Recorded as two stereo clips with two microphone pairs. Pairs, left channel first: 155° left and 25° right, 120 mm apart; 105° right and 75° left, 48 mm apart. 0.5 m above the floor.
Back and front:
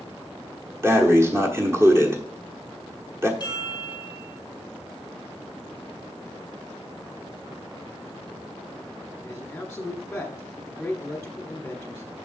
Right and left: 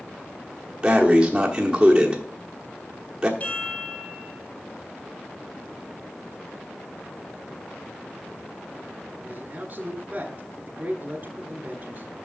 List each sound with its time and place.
0.8 s breathing: 25° left, 1.2 m
3.4 s a chime: 155° right, 3.5 m
9.2 s a man speaking: 80° left, 1.1 m